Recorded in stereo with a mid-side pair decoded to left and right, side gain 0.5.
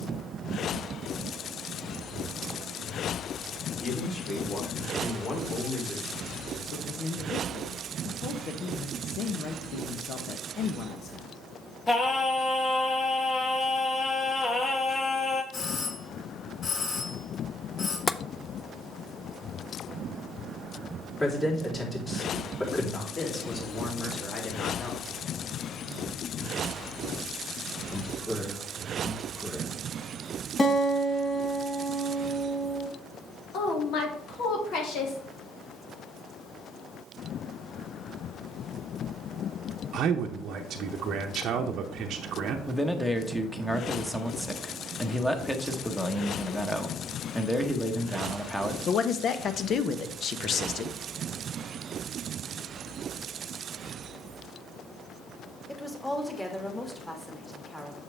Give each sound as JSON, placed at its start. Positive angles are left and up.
{"t": 3.7, "sound": "a man speaking", "azimuth_deg": 30, "distance_m": 3.0}
{"t": 6.9, "sound": "a man speaking", "azimuth_deg": 60, "distance_m": 1.0}
{"t": 11.9, "sound": "singing", "azimuth_deg": 30, "distance_m": 2.0}
{"t": 15.5, "sound": "a doorbell", "azimuth_deg": 50, "distance_m": 2.5}
{"t": 18.1, "sound": "tapping", "azimuth_deg": 15, "distance_m": 0.5}
{"t": 21.2, "sound": "a man speaking", "azimuth_deg": 25, "distance_m": 3.5}
{"t": 23.1, "sound": "a man speaking", "azimuth_deg": 25, "distance_m": 3.5}
{"t": 27.9, "sound": "a man speaking", "azimuth_deg": 0, "distance_m": 3.5}
{"t": 30.6, "sound": "a guitar", "azimuth_deg": 30, "distance_m": 3.0}
{"t": 33.5, "sound": "a woman speaking", "azimuth_deg": 70, "distance_m": 2.5}
{"t": 39.9, "sound": "a man speaking", "azimuth_deg": -65, "distance_m": 0.7}
{"t": 42.7, "sound": "a man speaking", "azimuth_deg": 5, "distance_m": 1.3}
{"t": 48.9, "sound": "a man speaking", "azimuth_deg": 50, "distance_m": 0.9}
{"t": 55.7, "sound": "a woman speaking", "azimuth_deg": 10, "distance_m": 2.0}